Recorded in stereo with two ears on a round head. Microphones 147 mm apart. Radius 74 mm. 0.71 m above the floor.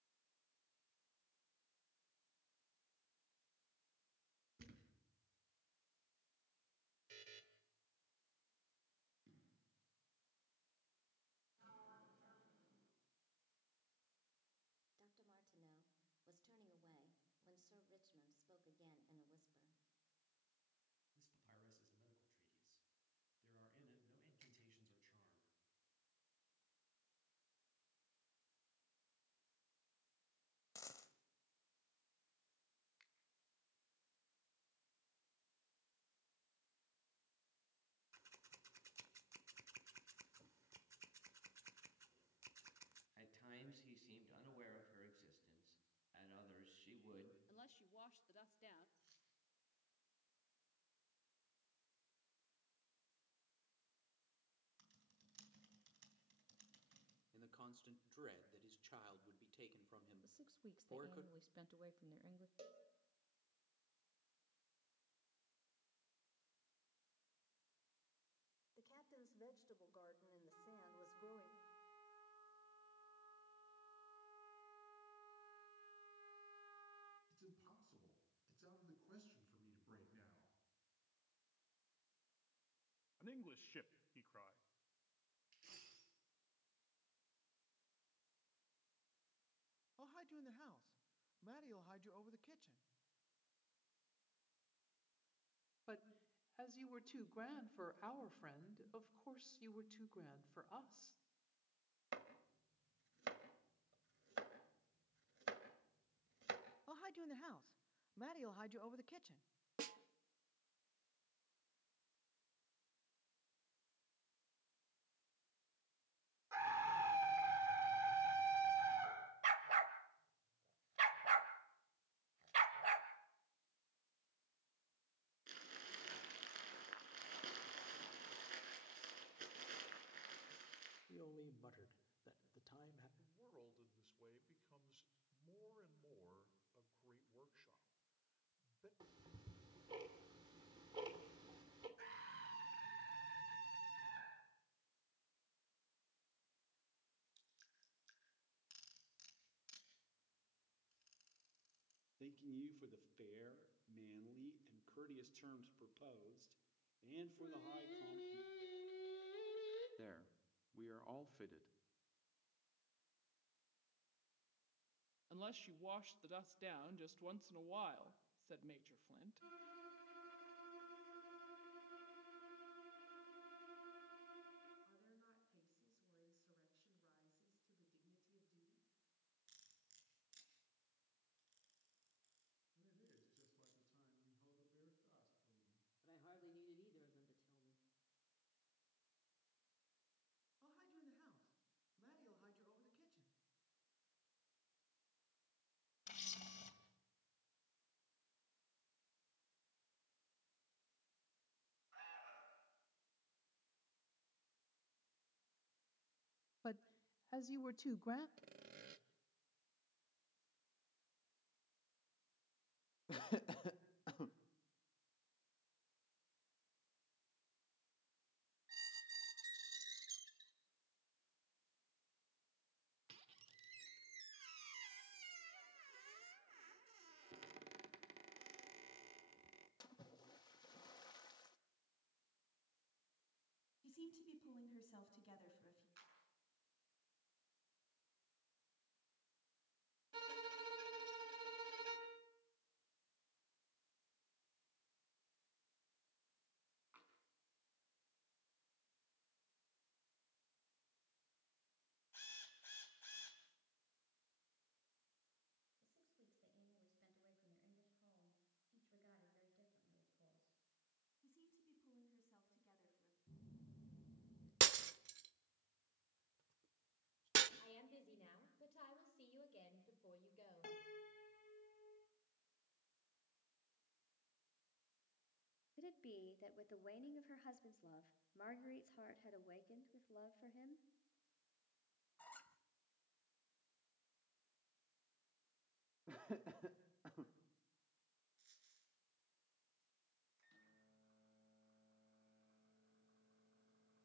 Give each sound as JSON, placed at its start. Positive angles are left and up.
{"t": 4.6, "sound": "a thud", "side_deg": -65, "distance_m": 2.5}
{"t": 7.1, "sound": "a buzzer", "side_deg": -50, "distance_m": 2.0}
{"t": 9.3, "sound": "an explosion", "side_deg": -75, "distance_m": 9.5}
{"t": 11.6, "sound": "a sliding door", "side_deg": -65, "distance_m": 5.0}
{"t": 15.0, "sound": "a woman speaking", "side_deg": -25, "distance_m": 2.5}
{"t": 21.1, "sound": "a man speaking", "side_deg": -50, "distance_m": 5.0}
{"t": 24.4, "sound": "a finger snap", "side_deg": -45, "distance_m": 5.0}
{"t": 30.8, "sound": "a dropped coin", "side_deg": 20, "distance_m": 1.1}
{"t": 33.0, "sound": "a finger snap", "side_deg": 0, "distance_m": 1.8}
{"t": 38.1, "sound": "scissors", "side_deg": -20, "distance_m": 0.9}
{"t": 43.2, "sound": "a man speaking", "side_deg": -50, "distance_m": 4.5}
{"t": 47.5, "sound": "a woman speaking", "side_deg": 45, "distance_m": 1.1}
{"t": 49.0, "sound": "keys jangling", "side_deg": -70, "distance_m": 7.0}
{"t": 54.8, "sound": "typing on a keyboard", "side_deg": -75, "distance_m": 3.5}
{"t": 57.3, "sound": "a man speaking", "side_deg": -35, "distance_m": 1.8}
{"t": 60.2, "sound": "a woman speaking", "side_deg": -25, "distance_m": 0.8}
{"t": 62.6, "sound": "a cowbell", "side_deg": -35, "distance_m": 2.5}
{"t": 68.8, "sound": "a woman speaking", "side_deg": 20, "distance_m": 2.0}
{"t": 70.5, "sound": "a trumpet", "side_deg": -30, "distance_m": 2.5}
{"t": 77.3, "sound": "a man speaking", "side_deg": -80, "distance_m": 8.0}
{"t": 83.2, "sound": "a man speaking", "side_deg": 15, "distance_m": 0.8}
{"t": 85.5, "sound": "a dropped coin", "side_deg": -55, "distance_m": 4.0}
{"t": 90.0, "sound": "a man speaking", "side_deg": 5, "distance_m": 0.9}
{"t": 95.9, "sound": "a woman speaking", "side_deg": 5, "distance_m": 1.6}
{"t": 102.1, "sound": "chopping", "side_deg": -75, "distance_m": 1.6}
{"t": 106.9, "sound": "a man speaking", "side_deg": 5, "distance_m": 0.5}
{"t": 109.8, "sound": "a snare drum", "side_deg": -50, "distance_m": 0.6}
{"t": 116.5, "sound": "a scream", "side_deg": -15, "distance_m": 2.5}
{"t": 119.4, "sound": "a dog barking", "side_deg": -45, "distance_m": 1.2}
{"t": 125.5, "sound": "crumpling", "side_deg": -50, "distance_m": 3.5}
{"t": 131.1, "sound": "a man speaking", "side_deg": 25, "distance_m": 1.8}
{"t": 133.2, "sound": "a man speaking", "side_deg": -5, "distance_m": 2.0}
{"t": 139.0, "sound": "ticking", "side_deg": -25, "distance_m": 3.0}
{"t": 142.0, "sound": "a scream", "side_deg": -70, "distance_m": 4.5}
{"t": 147.4, "sound": "dripping", "side_deg": -85, "distance_m": 4.5}
{"t": 148.7, "sound": "cutlery clinking", "side_deg": 5, "distance_m": 4.0}
{"t": 152.2, "sound": "a man speaking", "side_deg": -45, "distance_m": 1.8}
{"t": 157.4, "sound": "singing", "side_deg": 75, "distance_m": 3.0}
{"t": 160.0, "sound": "a man speaking", "side_deg": 0, "distance_m": 1.2}
{"t": 165.3, "sound": "a woman speaking", "side_deg": -45, "distance_m": 0.9}
{"t": 169.4, "sound": "a violin", "side_deg": -55, "distance_m": 9.5}
{"t": 174.8, "sound": "a woman speaking", "side_deg": -80, "distance_m": 7.5}
{"t": 179.5, "sound": "cutlery clinking", "side_deg": -75, "distance_m": 5.5}
{"t": 182.8, "sound": "a man speaking", "side_deg": -80, "distance_m": 6.5}
{"t": 186.0, "sound": "a woman speaking", "side_deg": 30, "distance_m": 2.0}
{"t": 190.6, "sound": "a man speaking", "side_deg": -5, "distance_m": 7.0}
{"t": 196.1, "sound": "a camera shutter", "side_deg": 50, "distance_m": 2.5}
{"t": 201.9, "sound": "an alarm", "side_deg": -75, "distance_m": 6.0}
{"t": 206.6, "sound": "a woman speaking", "side_deg": 20, "distance_m": 0.5}
{"t": 208.4, "sound": "sawing", "side_deg": -55, "distance_m": 0.7}
{"t": 213.1, "sound": "laughter", "side_deg": 30, "distance_m": 0.6}
{"t": 218.7, "sound": "a squeak", "side_deg": -25, "distance_m": 1.1}
{"t": 223.1, "sound": "a squeak", "side_deg": -35, "distance_m": 1.0}
{"t": 229.8, "sound": "a splash", "side_deg": 25, "distance_m": 0.8}
{"t": 233.8, "sound": "a woman speaking", "side_deg": 35, "distance_m": 5.5}
{"t": 236.0, "sound": "a clap", "side_deg": -65, "distance_m": 7.5}
{"t": 240.1, "sound": "a violin", "side_deg": -30, "distance_m": 3.0}
{"t": 246.9, "sound": "tapping", "side_deg": -10, "distance_m": 5.0}
{"t": 252.1, "sound": "a drill", "side_deg": 15, "distance_m": 4.0}
{"t": 255.8, "sound": "a woman speaking", "side_deg": -75, "distance_m": 4.5}
{"t": 261.2, "sound": "a woman speaking", "side_deg": 15, "distance_m": 7.0}
{"t": 263.3, "sound": "a phone buzzing", "side_deg": 35, "distance_m": 2.5}
{"t": 264.6, "sound": "breaking glass", "side_deg": -80, "distance_m": 0.8}
{"t": 267.6, "sound": "a woman speaking", "side_deg": 40, "distance_m": 2.5}
{"t": 270.6, "sound": "a piano", "side_deg": 45, "distance_m": 0.8}
{"t": 275.8, "sound": "a woman speaking", "side_deg": 55, "distance_m": 1.4}
{"t": 282.2, "sound": "a squeak", "side_deg": 10, "distance_m": 0.7}
{"t": 286.1, "sound": "laughter", "side_deg": -10, "distance_m": 1.0}
{"t": 288.4, "sound": "a dropped coin", "side_deg": -70, "distance_m": 5.5}
{"t": 290.4, "sound": "a microwave", "side_deg": -65, "distance_m": 5.0}